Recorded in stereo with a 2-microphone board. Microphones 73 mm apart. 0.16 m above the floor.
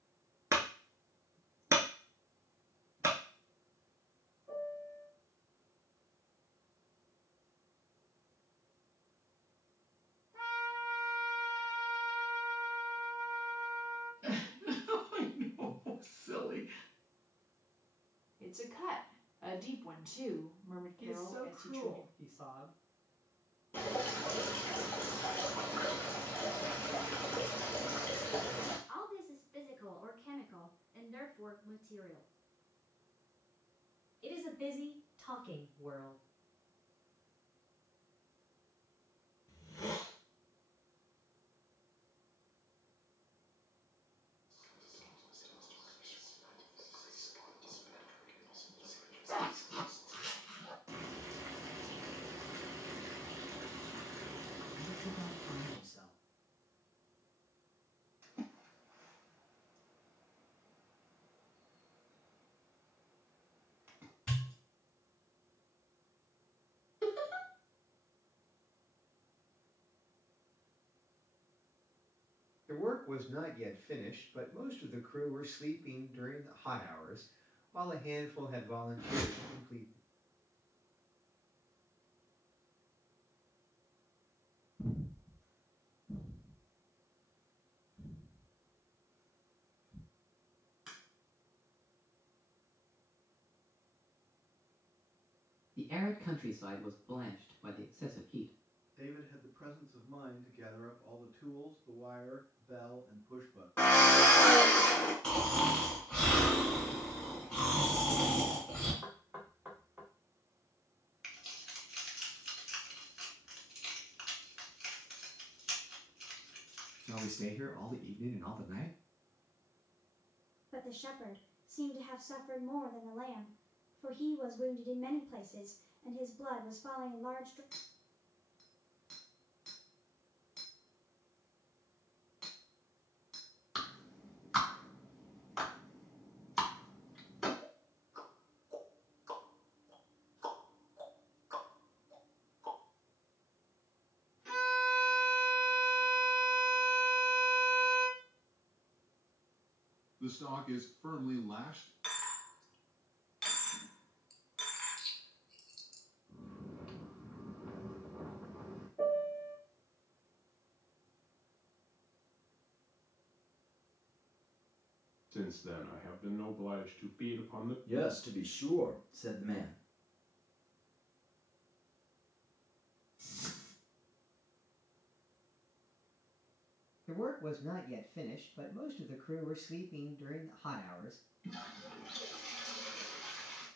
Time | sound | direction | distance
0.5 | a clunk | 40° right (ahead or behind) | 0.6 m
4.5 | a piano | 35° right (ahead or behind) | 1.9 m
10.3 | a trumpet | 60° right (ahead or behind) | 0.6 m
14.2 | a giggle | 30° right (ahead or behind) | 1.4 m
18.4 | a woman speaking | 10° right (ahead or behind) | 1.1 m
21.0 | a man speaking | 20° right (ahead or behind) | 1.7 m
23.7 | dripping | 30° left (ahead or behind) | 0.7 m
28.9 | a woman speaking | centre (ahead or behind) | 1.5 m
34.2 | a woman speaking | 15° right (ahead or behind) | 1.7 m
39.5 | a hiss | 55° left (ahead or behind) | 0.6 m
44.5 | whispering | 15° left (ahead or behind) | 1.1 m
49.3 | a zipper | 5° left (ahead or behind) | 1.1 m
50.9 | boiling | 45° right (ahead or behind) | 0.7 m
54.8 | a man speaking | 15° left (ahead or behind) | 1.8 m
58.2 | a splash | 30° right (ahead or behind) | 1.0 m
64.3 | a pop | 10° left (ahead or behind) | 1.3 m
67.0 | laughter | 5° left (ahead or behind) | 1.5 m
72.7 | a man speaking | 35° right (ahead or behind) | 1.5 m
79.0 | a whoosh | 50° right (ahead or behind) | 1.3 m
84.8 | breathing | centre (ahead or behind) | 1.7 m
90.9 | a crack | 5° right (ahead or behind) | 1.5 m
95.8 | a man speaking | 20° right (ahead or behind) | 1.1 m
99.0 | a man speaking | 35° right (ahead or behind) | 1.8 m
103.8 | a drill | 25° left (ahead or behind) | 1.5 m
105.2 | snoring | 10° left (ahead or behind) | 1.4 m
109.0 | knocking | 20° right (ahead or behind) | 1.0 m
111.2 | keys jangling | 5° right (ahead or behind) | 1.3 m
117.0 | a man speaking | 45° right (ahead or behind) | 1.9 m
120.7 | a woman speaking | 15° right (ahead or behind) | 1.5 m
127.7 | a clink | 5° left (ahead or behind) | 0.7 m
133.8 | a clap | centre (ahead or behind) | 1.2 m
137.6 | ticking | 40° right (ahead or behind) | 1.3 m
144.4 | a violin | 5° right (ahead or behind) | 1.4 m
150.2 | a man speaking | 20° right (ahead or behind) | 1.0 m
152.0 | a dropped coin | 5° left (ahead or behind) | 0.6 m
156.3 | snoring | 15° right (ahead or behind) | 1.1 m
159.0 | a piano | 10° left (ahead or behind) | 0.7 m
165.3 | a man speaking | 25° right (ahead or behind) | 1.2 m
167.9 | a man speaking | 10° left (ahead or behind) | 1.7 m
173.2 | a whoosh | 25° right (ahead or behind) | 1.5 m
177.1 | a man speaking | 40° left (ahead or behind) | 1.6 m
181.4 | a toilet flushing | 5° left (ahead or behind) | 1.2 m